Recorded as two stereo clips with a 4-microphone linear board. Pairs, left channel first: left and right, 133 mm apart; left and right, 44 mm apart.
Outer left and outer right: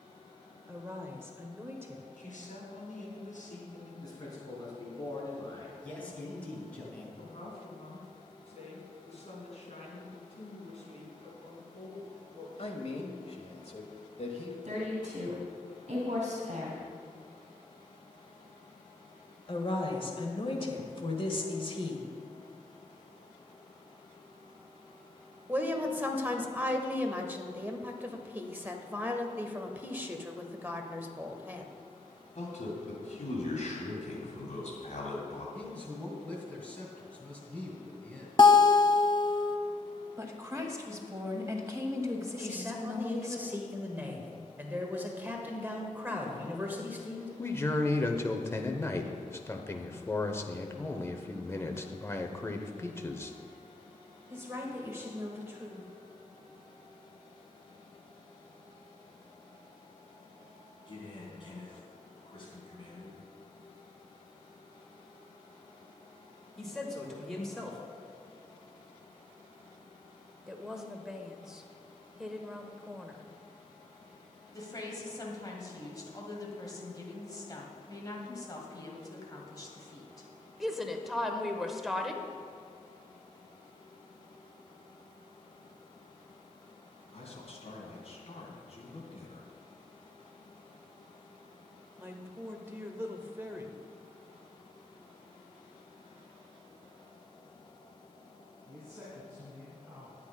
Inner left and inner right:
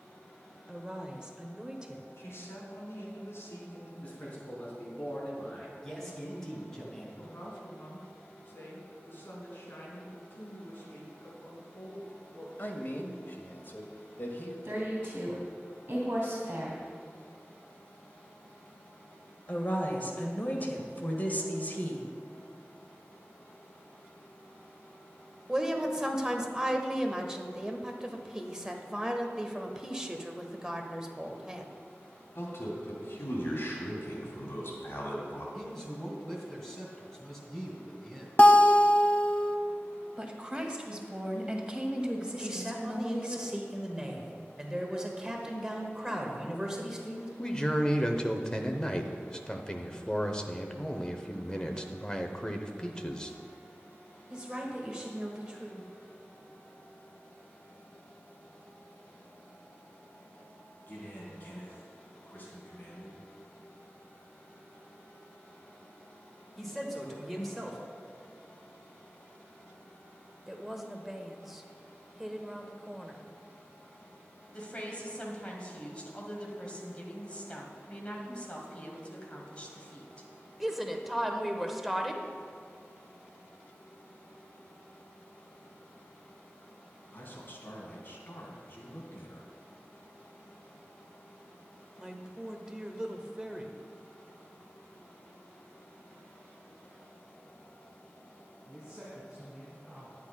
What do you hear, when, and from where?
0.7 s a woman speaking: 15° right (ahead or behind), 1.1 m
2.2 s a man speaking: 65° left (ahead or behind), 4 m
4.0 s a man speaking: 30° left (ahead or behind), 4 m
5.8 s a man speaking: 10° left (ahead or behind), 3 m
7.2 s a woman speaking: 50° left (ahead or behind), 3.5 m
12.6 s a man speaking: 50° left (ahead or behind), 1.4 m
14.7 s a woman speaking: 60° right (ahead or behind), 2.5 m
19.5 s a woman speaking: 40° left (ahead or behind), 1.5 m
25.5 s a woman speaking: 15° right (ahead or behind), 1.0 m
32.4 s a man speaking: 60° left (ahead or behind), 3 m
35.5 s a man speaking: 5° left (ahead or behind), 1.9 m
38.4 s a guitar: 30° left (ahead or behind), 0.6 m
40.2 s a woman speaking: 25° right (ahead or behind), 1.5 m
42.4 s a man speaking: 15° right (ahead or behind), 1.5 m
47.4 s a man speaking: 20° left (ahead or behind), 0.8 m
54.3 s a woman speaking: 20° right (ahead or behind), 1.2 m
60.9 s a man speaking: 40° left (ahead or behind), 3.5 m
66.6 s a man speaking: 5° left (ahead or behind), 1.5 m
70.5 s a woman speaking: 5° right (ahead or behind), 1.0 m
74.5 s a woman speaking: 25° left (ahead or behind), 2 m
80.6 s a woman speaking: centre (ahead or behind), 0.9 m
87.1 s a man speaking: 50° left (ahead or behind), 2.5 m
92.0 s a man speaking: 15° right (ahead or behind), 1.0 m
98.7 s a man speaking: 20° right (ahead or behind), 2.5 m